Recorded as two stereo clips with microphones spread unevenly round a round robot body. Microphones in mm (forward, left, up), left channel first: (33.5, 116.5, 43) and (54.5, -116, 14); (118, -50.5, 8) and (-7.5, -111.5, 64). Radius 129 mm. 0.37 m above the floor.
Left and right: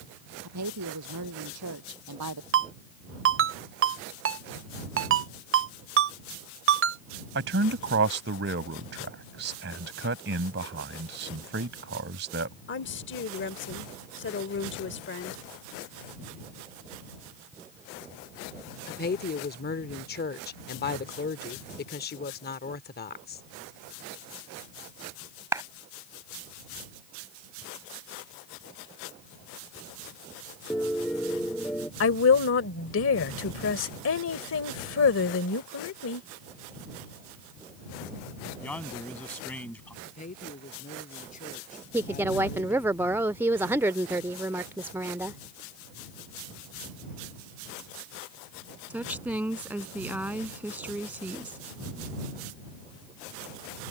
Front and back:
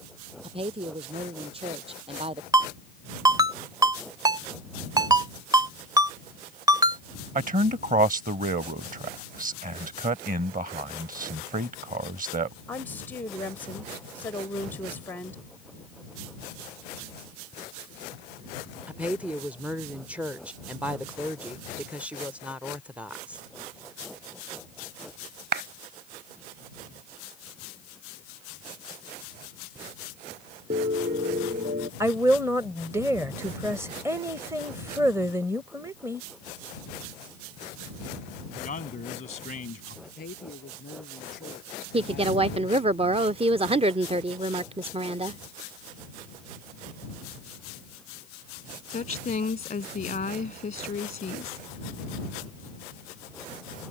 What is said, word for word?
Papathia was murdered in church, and by the... I turned across the railroad tracks and cut in behind some freight cars that... I'm Stude Remsen, said O'Roon to his friend. Papathia was murdered in church and by the clergy because she was not Orthodox. I will not dare to press anything further than you permit me. Yonder is a strange Papathia was murdered in church. He could get a wife in Riverboro if he was one hundred thirty, remarked Miss Miranda. Such things as the eye of history sees.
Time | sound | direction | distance
0.4 | a woman speaking | 105° right | ?
2.5 | a ringtone | 80° right | ?
7.3 | a man speaking | 125° right | ?
12.7 | a woman speaking | 75° left | ?
18.9 | a woman speaking | 95° left | ?
25.5 | a clap | 160° right | ?
30.7 | a piano | straight behind | ?
32.0 | a woman speaking | 115° left | ?
38.6 | a man speaking | 10° left | ?
40.0 | a woman speaking | 40° left | ?
41.9 | a woman speaking | 120° right | ?
48.9 | a woman speaking | straight ahead | ?